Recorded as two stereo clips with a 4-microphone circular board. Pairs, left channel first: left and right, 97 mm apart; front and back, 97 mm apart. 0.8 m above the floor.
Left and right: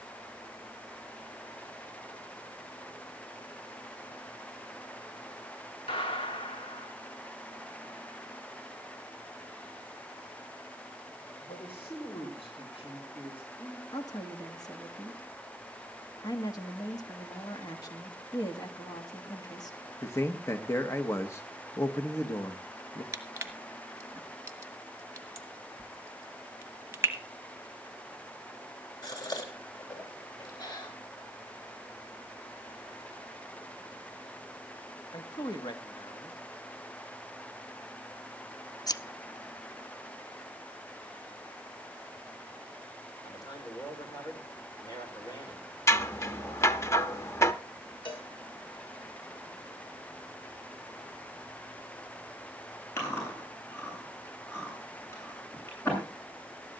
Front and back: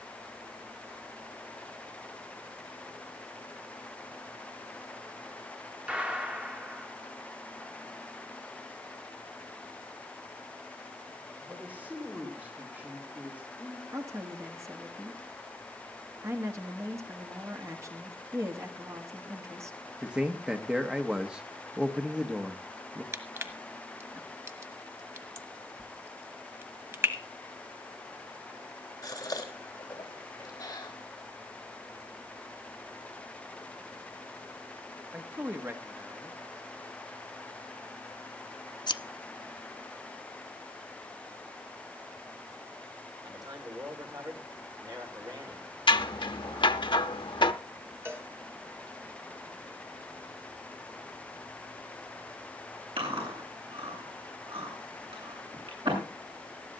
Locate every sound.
5.9 s a gunshot: 100° left, 2.0 m
11.4 s a man speaking: 105° left, 4 m
13.9 s a woman speaking: 130° left, 1.6 m
20.0 s a man speaking: 110° left, 1.0 m
23.1 s crushing: 135° right, 1.3 m
29.0 s a gasp: 50° left, 3 m
35.1 s a man speaking: 120° left, 1.3 m
38.9 s scissors: 40° left, 0.5 m
43.2 s a man speaking: 135° left, 3.5 m
45.9 s scissors: 30° left, 0.8 m
48.0 s a cowbell: 115° left, 3.5 m
53.0 s chewing: 155° left, 8.5 m